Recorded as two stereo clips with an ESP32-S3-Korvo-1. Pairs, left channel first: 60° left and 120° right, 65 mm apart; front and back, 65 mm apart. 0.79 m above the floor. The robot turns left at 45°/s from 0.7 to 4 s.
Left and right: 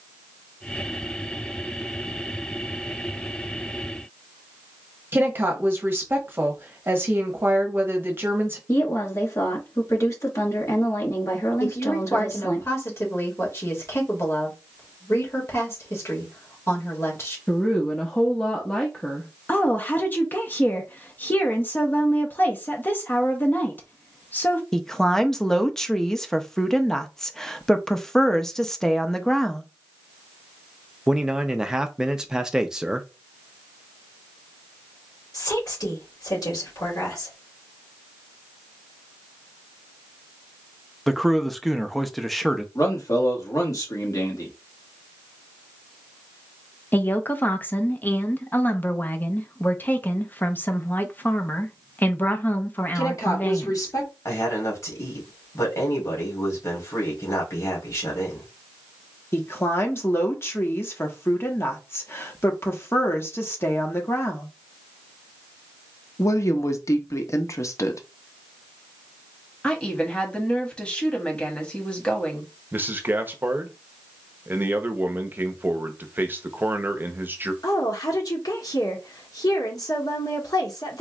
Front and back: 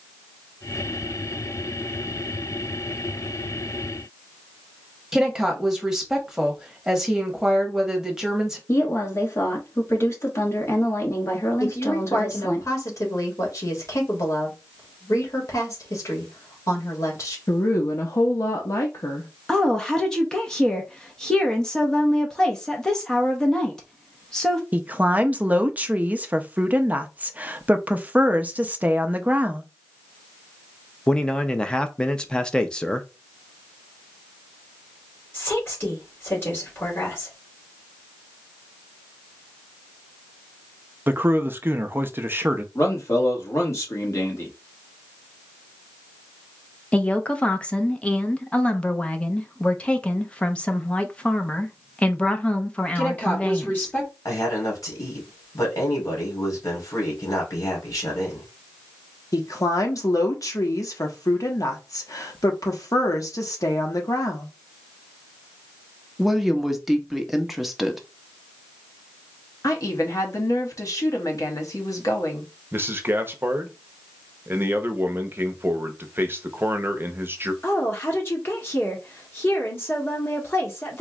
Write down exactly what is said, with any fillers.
Kennicott was respectful as he inquired whether the Germans... He it was, they thought, who produced the thunder and the lightning by hurling stones with his sling. If you require to know positively what she is capable of, read her past history on her left shrew and a whole lot like her. Oh, how did you get here? Here in so lonely a place at this hour of the night. So he climbs low trees for fruit and nuts, but prefers to stay on the ground. Twenty-nine and a half minutes past eight, sir. Sixty, said Joseph Poorgrass. The crew of the schooner hoisted a shirt at... Run, fellows, run, screamed Andy. A yoke of oxen and a lumber wagon were taken from some white farmer and brought home for our conveyance. Respect- I had enough to eat, but anybody who has been free cannot be happy shut in. He climbs low trees for fruit and nuts, but prefers to stay on the ground. William was deeply interested. I even had the nerve to shoot him again as he was going. Missus Gaspard and the other woman came forward to face the coroner in his jury. Oh, how did you get here? Here in so lonely a place at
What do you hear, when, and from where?
5.1 s a woman speaking: 100° right, 1.0 m
8.7 s a woman speaking: 35° left, 1.4 m
11.6 s a woman speaking: 20° left, 1.8 m
17.5 s a woman speaking: 5° right, 0.8 m
19.5 s a woman speaking: 70° left, 0.9 m
24.7 s a woman speaking: 135° left, 0.6 m
31.1 s a man speaking: 50° right, 0.5 m
35.3 s a woman speaking: 50° left, 2.5 m
41.1 s a man speaking: 145° left, 0.5 m
42.8 s a man speaking: 40° left, 1.7 m
46.9 s a woman speaking: 50° left, 0.6 m
53.0 s a woman speaking: 60° left, 1.7 m
54.2 s a man speaking: 25° left, 2.5 m
59.3 s a woman speaking: 15° left, 1.1 m
66.2 s a woman speaking: 90° left, 0.8 m
69.6 s a woman speaking: 10° right, 1.3 m
72.7 s a man speaking: 155° right, 0.7 m
77.6 s a woman speaking: 55° left, 1.7 m